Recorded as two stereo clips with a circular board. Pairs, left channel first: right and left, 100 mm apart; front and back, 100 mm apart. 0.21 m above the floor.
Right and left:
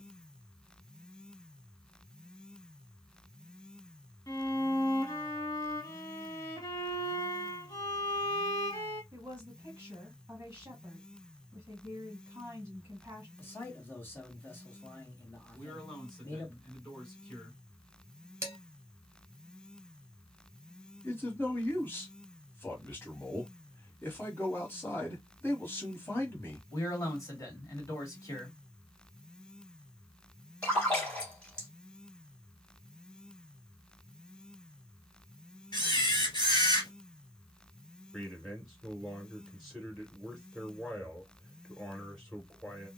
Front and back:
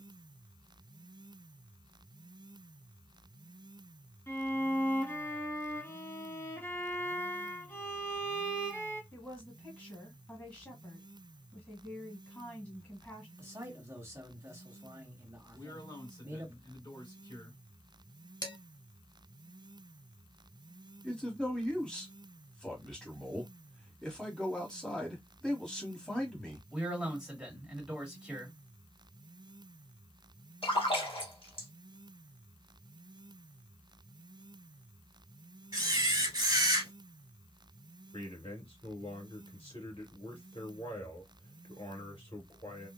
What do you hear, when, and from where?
4.3 s a violin: 55° right, 1.0 m
9.1 s a woman speaking: 55° left, 1.3 m
13.4 s a man speaking: 140° right, 1.4 m
15.6 s a man speaking: 5° right, 2.5 m
18.4 s dishes clattering: 35° left, 1.2 m
21.0 s a man speaking: 70° right, 1.2 m
26.7 s a man speaking: 105° right, 1.7 m
30.6 s a splash: 10° right, 2 m
35.7 s a camera shutter: 130° right, 1.6 m
38.1 s a man speaking: 5° right, 2 m